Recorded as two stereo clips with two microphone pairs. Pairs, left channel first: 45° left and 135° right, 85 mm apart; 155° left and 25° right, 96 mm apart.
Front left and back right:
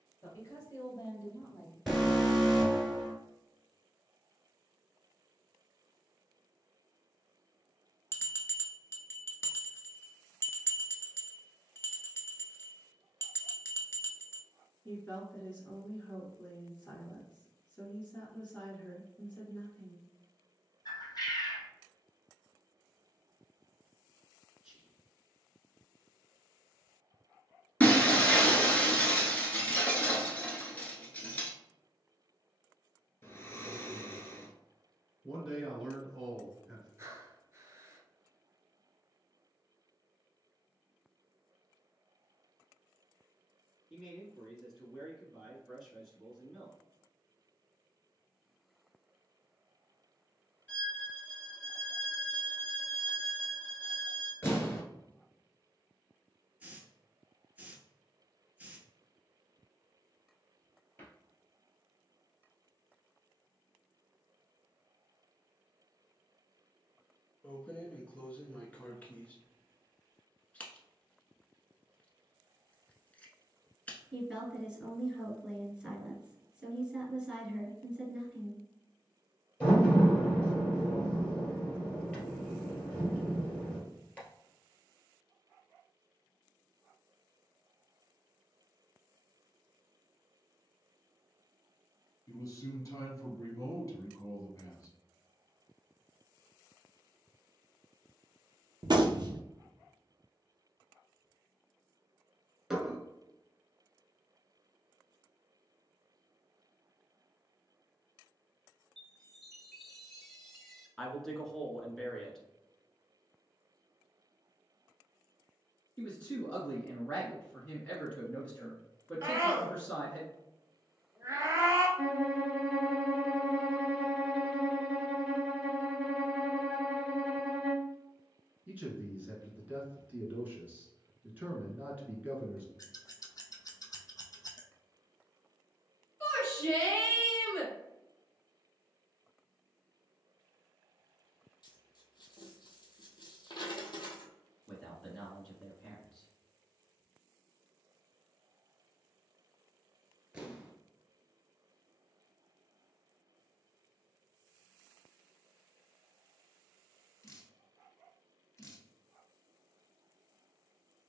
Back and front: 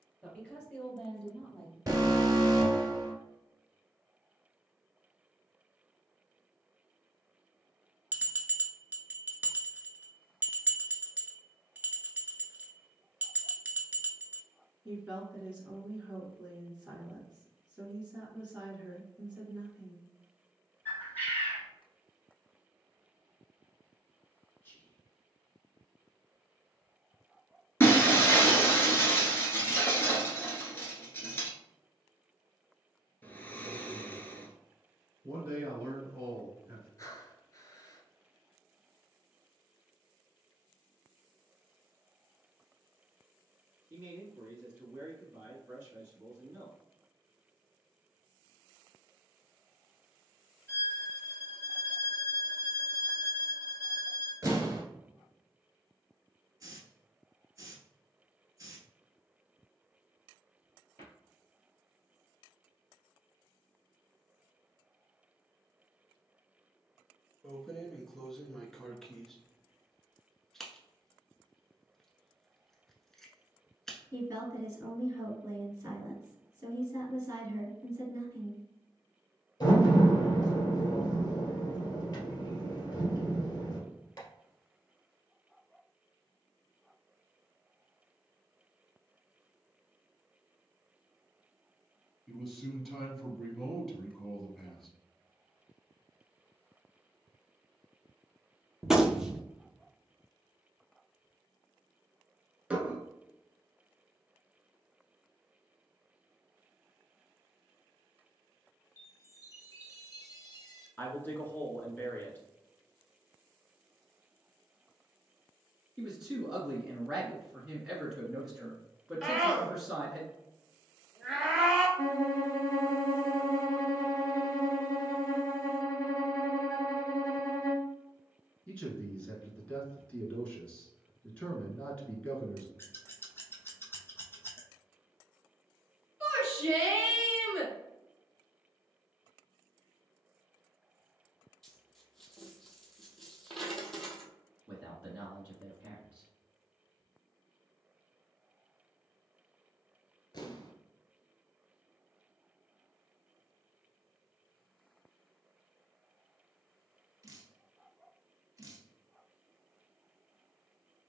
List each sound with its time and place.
0.2 s a woman speaking: 80° left, 1.9 m; by 1.8 s 90° left, 3 m
1.9 s an alarm: 45° right, 1.7 m
8.1 s a bell: 25° left, 0.6 m
14.8 s a woman speaking: 25° left, 1.2 m
20.9 s a bird: 85° left, 1.0 m
24.6 s whispering: 160° left, 1.1 m
27.8 s breaking glass: 105° left, 1.0 m
33.2 s snoring: 90° left, 0.7 m
35.2 s a man speaking: 55° right, 1.8 m
37.0 s breathing: 170° right, 0.8 m
43.9 s a man speaking: 35° right, 1.3 m
50.7 s a violin: 105° left, 1.9 m
54.4 s an explosion: straight ahead, 1.4 m
56.6 s a hiss: 65° right, 1.0 m
61.0 s a cupboard door: 100° left, 1.4 m
67.4 s keys jangling: 70° left, 0.8 m
74.1 s a woman speaking: 55° right, 1.8 m
79.6 s a door slam: 115° left, 2.0 m
84.2 s tapping: 115° left, 1.7 m
92.3 s a man speaking: 70° left, 1.9 m
98.8 s a gunshot: 105° right, 0.6 m
102.7 s dishes clattering: 60° right, 0.7 m
109.0 s a chime: 130° left, 0.9 m
111.0 s a man speaking: 120° left, 1.1 m
116.0 s a man speaking: 40° left, 1.1 m
119.2 s a scream: 110° right, 1.4 m
122.0 s a violin: 155° left, 0.6 m
128.7 s a man speaking: 150° right, 1.4 m
132.8 s scissors: 85° left, 0.6 m
136.2 s a shout: 40° left, 1.6 m
141.6 s a dropped coin: 65° left, 0.9 m
144.7 s a man speaking: 15° right, 1.2 m
150.3 s an explosion: 150° left, 0.7 m
157.2 s dripping: 10° left, 1.2 m